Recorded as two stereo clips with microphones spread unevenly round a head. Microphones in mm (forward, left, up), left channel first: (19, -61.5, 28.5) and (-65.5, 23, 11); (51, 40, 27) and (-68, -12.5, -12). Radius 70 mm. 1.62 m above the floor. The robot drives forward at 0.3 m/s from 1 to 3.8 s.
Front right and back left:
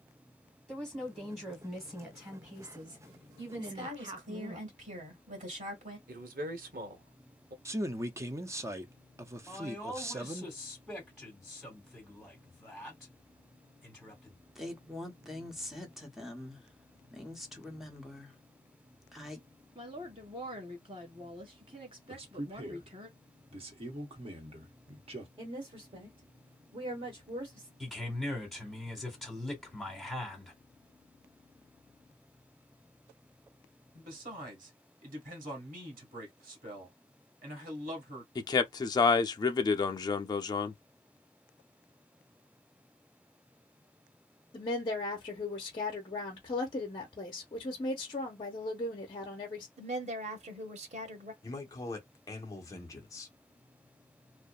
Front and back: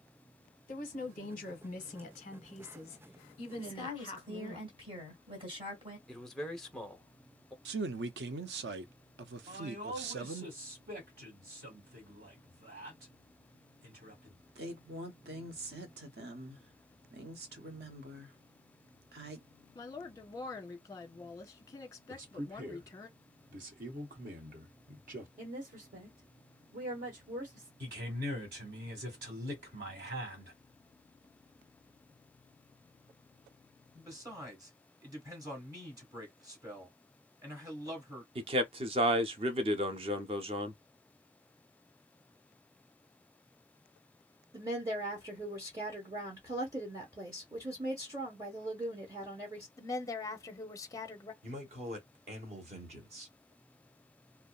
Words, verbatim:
There was no danger of missing at ten paces, even in that half moon. The sky was clear and pure, with a sharp wind. It was very small. Soon we came in sight of a fleet of seven... I always suspected something like that, interrupted. They'd want things said to them, things to remember. I... My Lord de Warren, replied Wallace, you can expect but one return. This able commander just... In this respect, we are much worse... He came nearer to me as if to lick my hand. Besides, it depends on me to break the spell, and I love her. He kept his eyes riveted on Jean Valjean. The men thereafter who were scattered round collected in that place, which was made strong by the lagoon it had on every... The men thereafter who were scattered round... You might call it animal vengeance.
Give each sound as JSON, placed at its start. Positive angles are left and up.
{"t": 0.7, "sound": "a woman speaking", "azimuth_deg": 50, "distance_m": 1.4}
{"t": 3.6, "sound": "a woman speaking", "azimuth_deg": 150, "distance_m": 1.7}
{"t": 6.1, "sound": "a man speaking", "azimuth_deg": 110, "distance_m": 0.8}
{"t": 7.7, "sound": "a man speaking", "azimuth_deg": -155, "distance_m": 0.5}
{"t": 9.5, "sound": "a man speaking", "azimuth_deg": -135, "distance_m": 1.5}
{"t": 14.6, "sound": "a woman speaking", "azimuth_deg": -135, "distance_m": 0.8}
{"t": 19.8, "sound": "a woman speaking", "azimuth_deg": 75, "distance_m": 0.8}
{"t": 22.1, "sound": "a man speaking", "azimuth_deg": 180, "distance_m": 1.0}
{"t": 25.4, "sound": "a woman speaking", "azimuth_deg": 175, "distance_m": 1.2}
{"t": 27.8, "sound": "a man speaking", "azimuth_deg": -135, "distance_m": 1.6}
{"t": 34.0, "sound": "a man speaking", "azimuth_deg": 140, "distance_m": 1.6}
{"t": 38.4, "sound": "a man speaking", "azimuth_deg": -105, "distance_m": 0.5}
{"t": 44.5, "sound": "a woman speaking", "azimuth_deg": -85, "distance_m": 0.8}
{"t": 49.8, "sound": "a woman speaking", "azimuth_deg": 90, "distance_m": 0.6}
{"t": 51.4, "sound": "a man speaking", "azimuth_deg": -105, "distance_m": 1.0}